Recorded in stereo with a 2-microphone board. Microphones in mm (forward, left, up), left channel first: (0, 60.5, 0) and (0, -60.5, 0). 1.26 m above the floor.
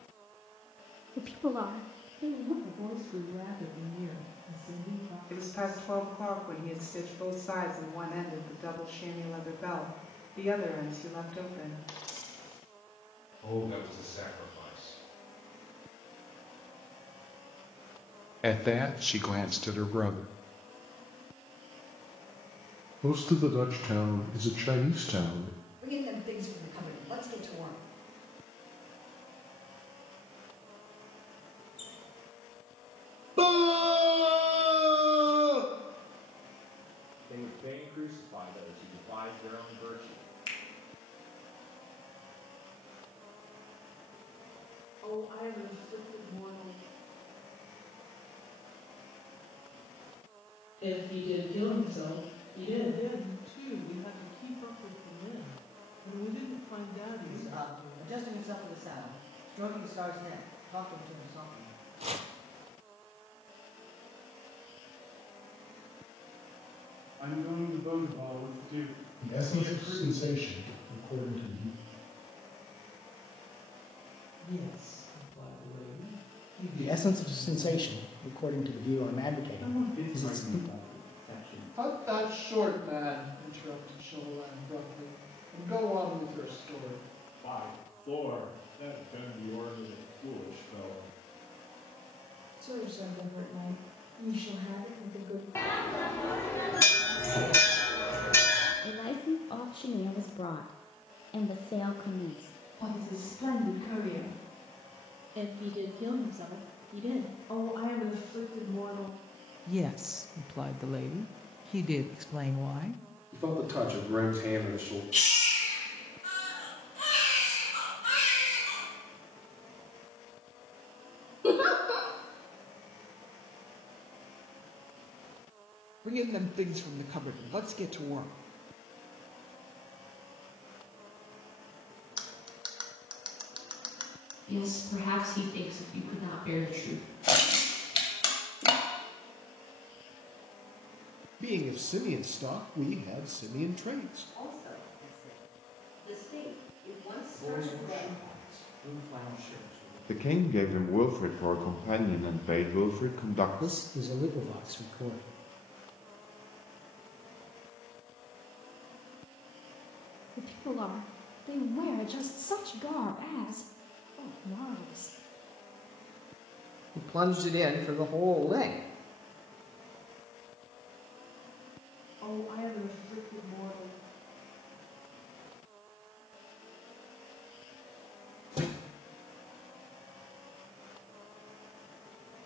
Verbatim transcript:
그 피부가 Look, a voice grew rapidly nearer, and Cindy thought It was past twelve o'clock when he had stitched both sides of one end of the double chamois leather belt. The other ends he left open. Oh, that was a sacrifice. At that, she glanced at her brother. Most of the Dutch town is a Chinese town. Bring in them things from the cupboard and let's get to work. They would fain crucify those who despise their own virtue. Oh, I am an afflicted mortal. If he did kill himself, he did. Then, too, we had to keep up with the men. And we didn't find Daddy. He's up, adjusting himself to the saddle, stroking Scar's neck, talking to him softly. I'm going to vote ball with the Duke. The essence of sensation, according to you. Yes, replied the lady. The essence of sensation, according to the view I'm advocating. Is its Cut that short, man, interrupted Chauvelin abruptly, and go on with your story. By Thor, that Ben-Bjorn is a foolish fellow. Sir, said the Hurt Knight, you shall have it with a good... A licensed auctioneer was brought, and the sale commenced. What is a splendid courier? If he did kill himself, he did. Oh, I am an afflicted mortal. Yes, replied the lady. He did explain why. He felt the touch of Grim's hand on his shoulder. Bring in them things from the cupboard and let's get to work. Yes, perhaps he thinks that you could not bear the truth. Being of simian stock, we have simian traits. Also, the state, it once started well. The king gave him Wilfred for a companion and bade Wilfred conduct us. This is a LibriVox recording. The people are, they wear just such garb as, oh, marvelous. He plunged it in for the whole length. Oh, I am an afflicted mortal.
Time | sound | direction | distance
1.2 | a woman speaking | 15° left (ahead or behind) | 0.6 m
2.6 | a woman speaking | 40° right (ahead or behind) | 1.2 m
5.3 | a woman speaking | 10° left (ahead or behind) | 2 m
11.9 | a dropped coin | 30° left (ahead or behind) | 1.0 m
13.4 | a man speaking | 60° left (ahead or behind) | 4.5 m
18.4 | a man speaking | centre (ahead or behind) | 0.6 m
23.0 | a man speaking | 20° right (ahead or behind) | 0.7 m
25.8 | a woman speaking | 60° right (ahead or behind) | 2.5 m
31.8 | a squeak | 65° left (ahead or behind) | 3.5 m
33.4 | a scream | 60° right (ahead or behind) | 0.8 m
37.3 | a man speaking | 65° right (ahead or behind) | 1.9 m
40.5 | a finger snap | 50° left (ahead or behind) | 1.2 m
45.0 | a woman speaking | 40° left (ahead or behind) | 3.5 m
50.8 | a woman speaking | 90° left | 3.5 m
52.9 | a woman speaking | 55° left (ahead or behind) | 1.6 m
57.3 | a man speaking | 85° right | 1.8 m
62.0 | chopping | 60° right (ahead or behind) | 0.6 m
67.2 | a man speaking | 80° right | 2.5 m
69.2 | a man speaking | 75° left (ahead or behind) | 4.5 m
70.7 | a drawer | 85° left | 5 m
74.4 | a woman speaking | 55° left (ahead or behind) | 4 m
76.8 | a man speaking | 35° left (ahead or behind) | 0.9 m
79.6 | a man speaking | 55° left (ahead or behind) | 2 m
81.8 | a woman speaking | 25° right (ahead or behind) | 2.5 m
87.4 | a man speaking | 80° left | 2.5 m
92.6 | a woman speaking | 50° right (ahead or behind) | 3 m
95.5 | a bell | 20° left (ahead or behind) | 1.3 m
98.8 | a woman speaking | 45° left (ahead or behind) | 0.6 m
102.8 | a woman speaking | 50° left (ahead or behind) | 4.5 m
105.3 | a woman speaking | 70° right (ahead or behind) | 1.6 m
107.5 | a woman speaking | 40° left (ahead or behind) | 2.5 m
109.7 | a woman speaking | 5° right (ahead or behind) | 0.5 m
113.3 | a man speaking | 20° right (ahead or behind) | 2 m
115.1 | a baby crying | 80° left | 4.5 m
121.4 | a giggle | 15° right (ahead or behind) | 1.8 m
126.0 | a woman speaking | 60° right (ahead or behind) | 0.6 m
132.2 | cutlery clinking | 40° right (ahead or behind) | 0.6 m
134.5 | a woman speaking | 85° left | 5 m
137.3 | crushing | 45° left (ahead or behind) | 1.4 m
141.4 | a man speaking | 80° right | 0.6 m
144.3 | a woman speaking | 85° left | 4 m
147.3 | a man speaking | 60° right (ahead or behind) | 3 m
150.1 | a man speaking | 75° left (ahead or behind) | 0.8 m
153.6 | a man speaking | 50° right (ahead or behind) | 0.9 m
160.4 | a woman speaking | 40° left (ahead or behind) | 1.0 m
166.9 | a man speaking | 30° right (ahead or behind) | 0.8 m
172.2 | a woman speaking | 65° left (ahead or behind) | 1.6 m
178.6 | a thud | 60° right (ahead or behind) | 3.5 m